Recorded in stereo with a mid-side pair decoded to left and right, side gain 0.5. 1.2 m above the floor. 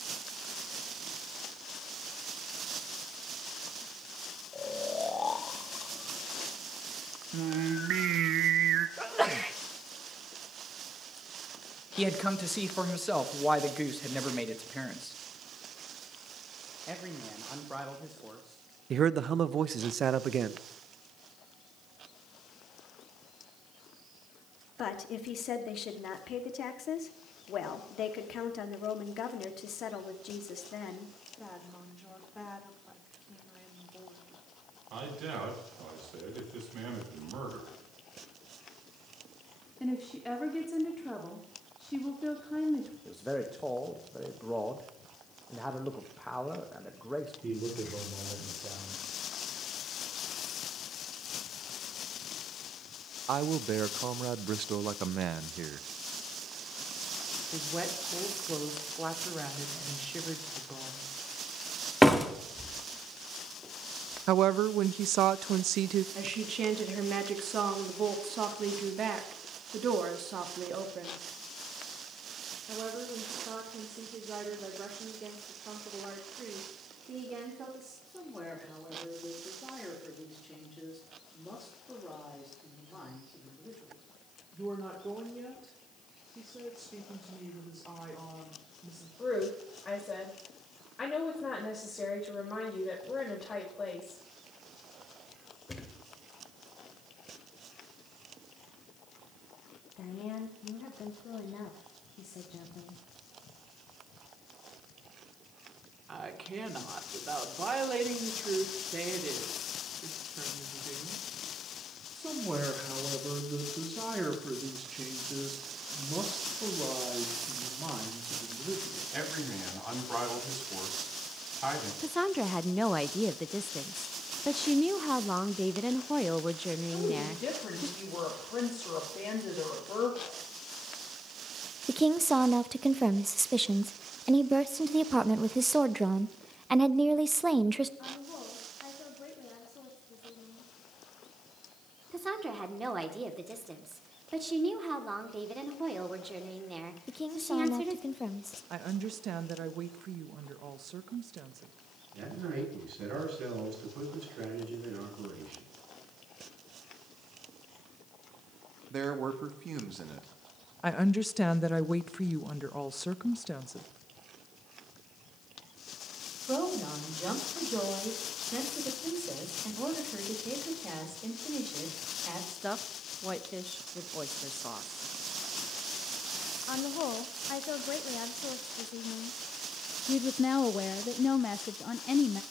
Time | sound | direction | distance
4.5 | snoring | 25° left | 1.5 m
7.3 | singing | 70° right | 0.9 m
9.0 | a sneeze | 15° right | 1.0 m
12.0 | a man speaking | 5° right | 1.9 m
16.9 | a man speaking | 15° right | 2 m
18.9 | a man speaking | 55° right | 0.9 m
24.8 | a woman speaking | 60° left | 2.5 m
31.4 | a woman speaking | 10° left | 4.5 m
34.9 | a man speaking | 65° right | 9.5 m
39.8 | a woman speaking | straight ahead | 2.5 m
43.0 | a man speaking | straight ahead | 1.8 m
47.4 | a man speaking | 30° right | 3.5 m
53.3 | a man speaking | 60° right | 0.6 m
57.5 | a woman speaking | 15° right | 3 m
62.0 | a door slam | 5° right | 2 m
64.3 | a woman speaking | 70° right | 0.6 m
66.2 | a woman speaking | 55° right | 2 m
72.7 | a woman speaking | 45° right | 3.5 m
78.1 | a man speaking | 5° left | 5 m
84.5 | a woman speaking | 20° right | 4 m
89.2 | a woman speaking | 30° left | 5.5 m
95.7 | a thud | 20° left | 2.5 m
100.0 | a woman speaking | 60° left | 3 m
106.1 | a woman speaking | 40° right | 3.5 m
112.2 | a man speaking | 20° right | 3 m
119.1 | a man speaking | 15° right | 9 m
122.0 | a woman speaking | straight ahead | 0.6 m
126.9 | a woman speaking | 50° left | 6.5 m
131.9 | a woman speaking | 20° right | 0.9 m
138.0 | a woman speaking | 45° left | 3.5 m
142.1 | a woman speaking | 25° right | 3 m
147.1 | a woman speaking | 20° left | 1.3 m
148.7 | a woman speaking | 60° right | 1.3 m
152.1 | a man speaking | 70° right | 9.5 m
158.9 | a man speaking | 50° right | 1.8 m
160.8 | a woman speaking | straight ahead | 1.0 m
166.5 | a woman speaking | 25° right | 6 m
172.5 | a woman speaking | straight ahead | 1.4 m
176.7 | a woman speaking | 70° left | 1.0 m
180.1 | a woman speaking | 35° left | 0.5 m